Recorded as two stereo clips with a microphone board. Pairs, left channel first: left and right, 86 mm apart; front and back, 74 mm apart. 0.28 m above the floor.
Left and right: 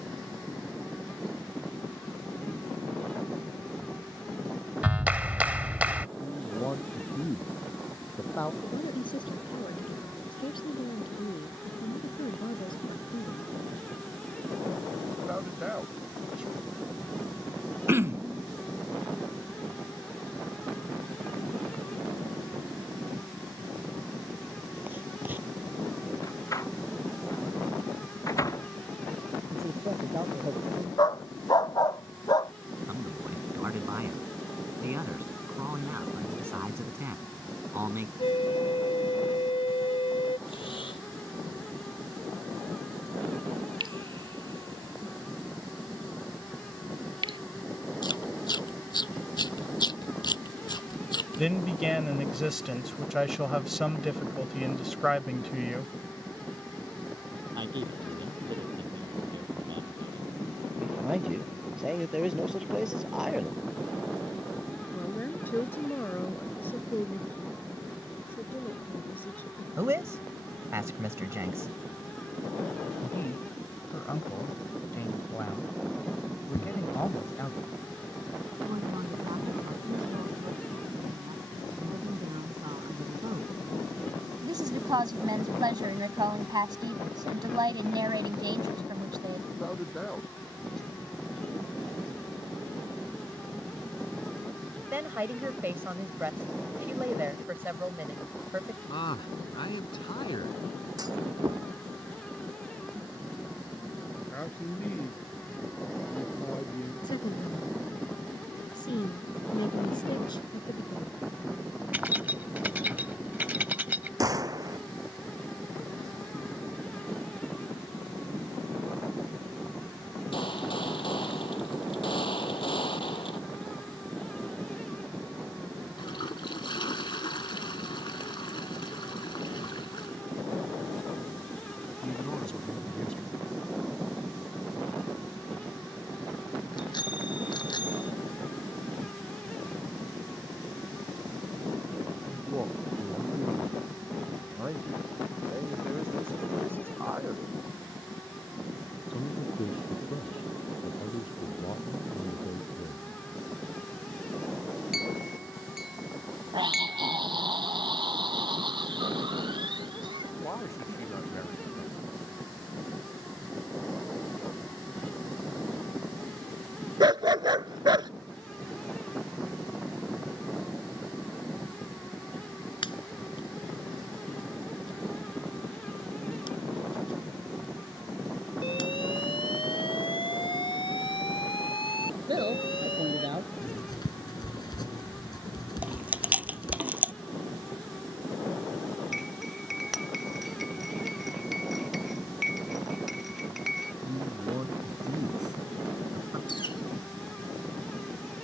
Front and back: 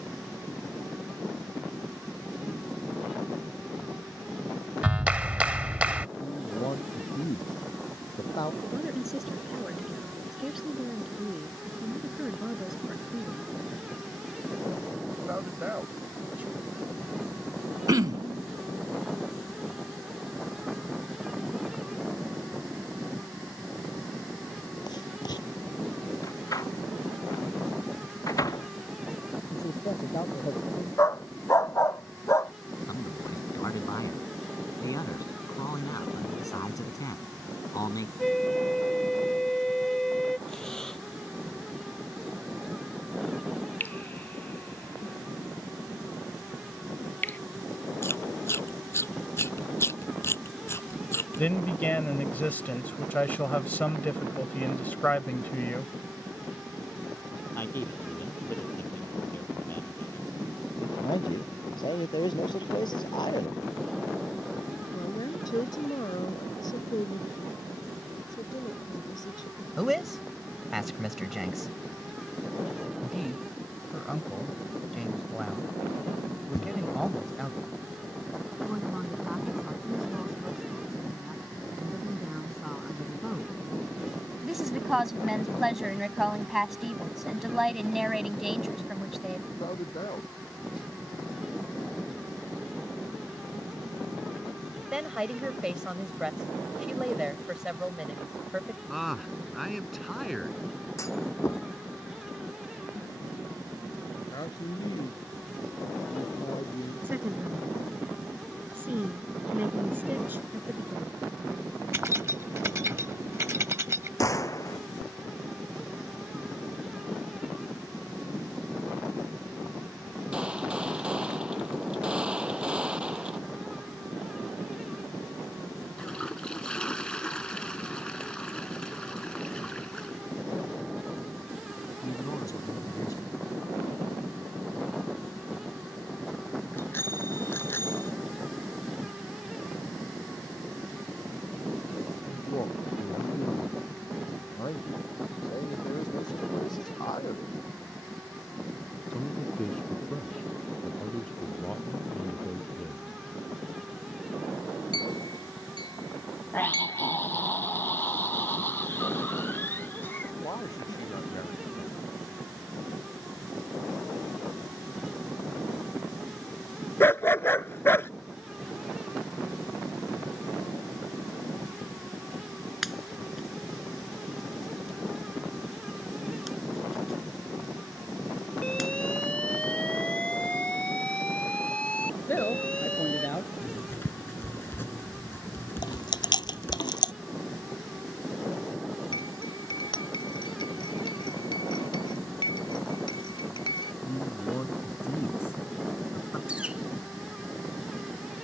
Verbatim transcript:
Want to be about Brother and Sister Howard, scarcely daring to breathe, he never heard Barbara's heart beating. Without a doubt, that's right. Is the effect about to have come? Some of the boys darted by him. The others crawling out under the sides of the tent, all make. Then began an existence which I shall have some difficulty in describing to you. I gave it to you with a picnic prepared for them. Mind you, saying that there is no such place as Ireland. Well then, till tomorrow, said Davy. So dinner time beseech you. Who is? Asked Mister Jenks. He, her uncle, James Blount. We're getting almost out. Going along the path he saw three small slopes of the Merrimack, and looking down saw a little boat. This is because of men's pleasure in recalling past evils, and delight in narrating dangers from which they have... Without a doubt. Then, hiding her face on his breast, she lay there for several minutes, perfect... Ah, I am tired. Out to leave. Second round. Scene, making a sketch at the beginning. Why should she not marry her husband? Phil, I pointed out.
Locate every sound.
4.8 s a clap: 135° right
6.2 s a man speaking: 20° left
8.6 s a woman speaking: 95° left
15.2 s a man speaking: 150° right
17.9 s throat clearing: 145° right
24.9 s writing: 20° right
26.2 s a door slam: 40° left
29.5 s a man speaking: 35° right
31.0 s a dog barking: 50° left
32.9 s a man speaking: 30° right
38.2 s a flute: 85° left
40.5 s breathing: 80° left
43.8 s dripping: 65° right
48.0 s chewing: 55° left
51.4 s a man speaking: 10° right
57.5 s a man speaking: 60° right
60.8 s a man speaking: 10° right
64.9 s a woman speaking: 25° left
69.8 s a man speaking: 95° right
73.0 s a man speaking: 85° left
76.5 s an explosion: 45° left
78.7 s a woman speaking: 95° right
84.4 s a woman speaking: 95° right
89.5 s a man speaking: 5° left
94.9 s a woman speaking: 110° right
98.9 s a man speaking: 90° left
101.0 s a clunk: 50° right
104.2 s a man speaking: 20° left
107.0 s a woman speaking: 120° left
111.9 s keys jangling: 150° right
114.2 s a gunshot: 45° right
120.3 s a gunshot: 105° left
126.0 s a toilet flushing: 80° left
132.0 s a man speaking: 15° left
136.7 s a bicycle bell: 60° left
142.3 s a man speaking: 25° right
144.3 s a man speaking: 25° right
149.1 s a man speaking: 75° left
154.9 s a clink: 5° right
156.5 s a scream: 60° right
160.4 s a man speaking: 35° left
167.0 s a dog barking: 60° right
172.8 s a pop: 95° left
178.6 s an alarm: 75° left
182.3 s a man speaking: 60° right
183.6 s writing: 60° left
185.8 s chewing: 15° right
189.1 s cutlery clinking: straight ahead
194.0 s a man speaking: 55° right
196.5 s a bird: 105° left